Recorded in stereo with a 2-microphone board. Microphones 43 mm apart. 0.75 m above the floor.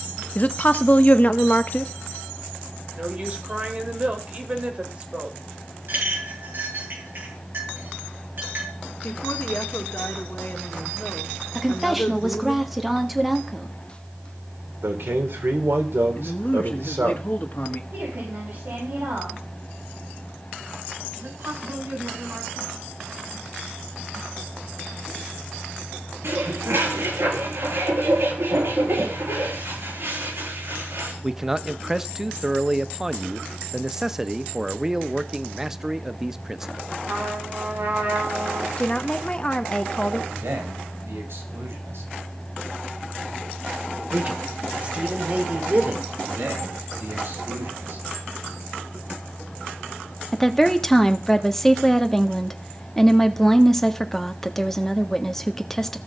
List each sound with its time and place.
0.3 s a woman speaking: 40° left (ahead or behind), 0.9 m
3.0 s a woman speaking: 30° right (ahead or behind), 2.5 m
5.9 s a clink: 55° right (ahead or behind), 6 m
9.0 s a woman speaking: 45° left (ahead or behind), 1.8 m
11.6 s a woman speaking: 5° right (ahead or behind), 1.6 m
14.8 s a man speaking: 65° right (ahead or behind), 2.5 m
16.1 s a man speaking: 45° left (ahead or behind), 1.3 m
17.9 s a woman speaking: 75° right (ahead or behind), 6 m
21.1 s a woman speaking: 85° right, 7.5 m
26.2 s dishes clattering: 75° right (ahead or behind), 9.5 m
31.2 s a man speaking: 10° right (ahead or behind), 0.7 m
37.1 s a trumpet: 60° right (ahead or behind), 4 m
38.8 s a woman speaking: 25° left (ahead or behind), 0.9 m
40.3 s a man speaking: 75° right (ahead or behind), 3.5 m
44.1 s a man speaking: 35° right (ahead or behind), 2.5 m
46.2 s a man speaking: 80° right, 7 m
50.3 s a woman speaking: 10° left (ahead or behind), 1.2 m